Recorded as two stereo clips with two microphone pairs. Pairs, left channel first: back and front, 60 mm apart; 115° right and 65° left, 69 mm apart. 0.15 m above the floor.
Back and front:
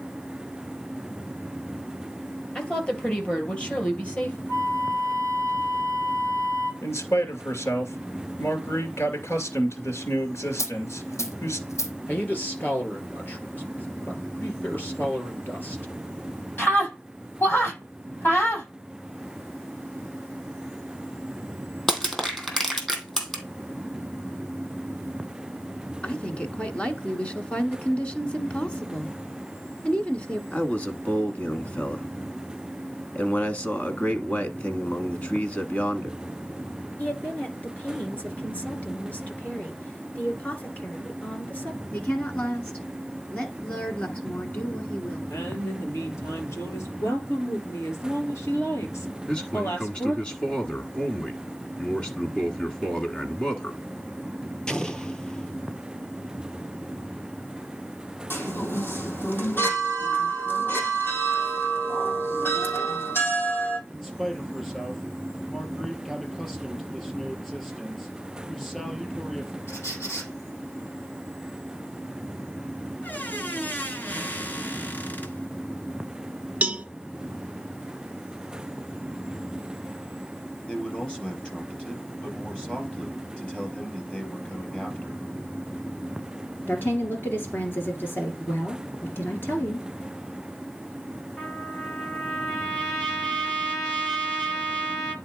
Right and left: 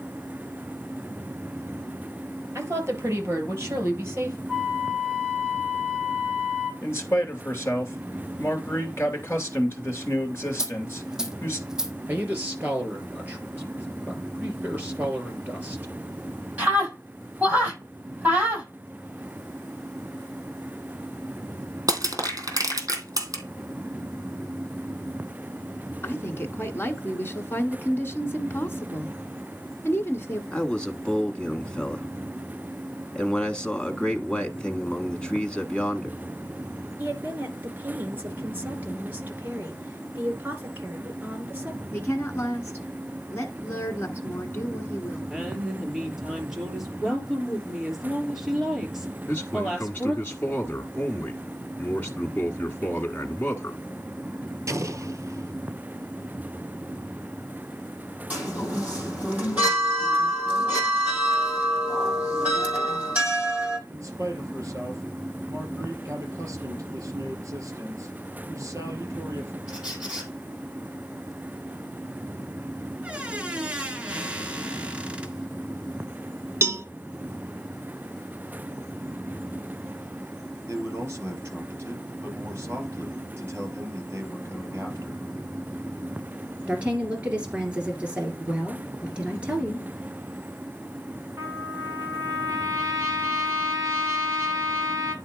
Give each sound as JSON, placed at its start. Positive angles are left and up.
{"t": 2.5, "sound": "a woman speaking", "azimuth_deg": 110, "distance_m": 2.5}
{"t": 4.5, "sound": "a flute", "azimuth_deg": 165, "distance_m": 2.5}
{"t": 6.8, "sound": "a man speaking", "azimuth_deg": -165, "distance_m": 2.5}
{"t": 10.6, "sound": "a dropped coin", "azimuth_deg": 145, "distance_m": 1.8}
{"t": 12.1, "sound": "a man speaking", "azimuth_deg": 125, "distance_m": 3.5}
{"t": 16.6, "sound": "a scream", "azimuth_deg": 130, "distance_m": 6.0}
{"t": 21.9, "sound": "crushing", "azimuth_deg": 100, "distance_m": 2.5}
{"t": 26.0, "sound": "a woman speaking", "azimuth_deg": -135, "distance_m": 1.3}
{"t": 30.5, "sound": "a man speaking", "azimuth_deg": -170, "distance_m": 1.1}
{"t": 37.0, "sound": "a woman speaking", "azimuth_deg": 120, "distance_m": 2.0}
{"t": 41.9, "sound": "a woman speaking", "azimuth_deg": -150, "distance_m": 1.3}
{"t": 45.3, "sound": "a woman speaking", "azimuth_deg": 145, "distance_m": 3.5}
{"t": 49.3, "sound": "a man speaking", "azimuth_deg": -145, "distance_m": 1.2}
{"t": 54.7, "sound": "an explosion", "azimuth_deg": 105, "distance_m": 1.0}
{"t": 58.3, "sound": "a chime", "azimuth_deg": 130, "distance_m": 3.5}
{"t": 63.9, "sound": "a man speaking", "azimuth_deg": 95, "distance_m": 4.0}
{"t": 69.7, "sound": "a squeak", "azimuth_deg": 135, "distance_m": 4.0}
{"t": 73.0, "sound": "a squeak", "azimuth_deg": 130, "distance_m": 1.1}
{"t": 76.6, "sound": "a cowbell", "azimuth_deg": 60, "distance_m": 1.0}
{"t": 80.7, "sound": "a man speaking", "azimuth_deg": 110, "distance_m": 4.0}
{"t": 86.7, "sound": "a woman speaking", "azimuth_deg": 135, "distance_m": 2.5}
{"t": 91.4, "sound": "a trumpet", "azimuth_deg": 110, "distance_m": 7.5}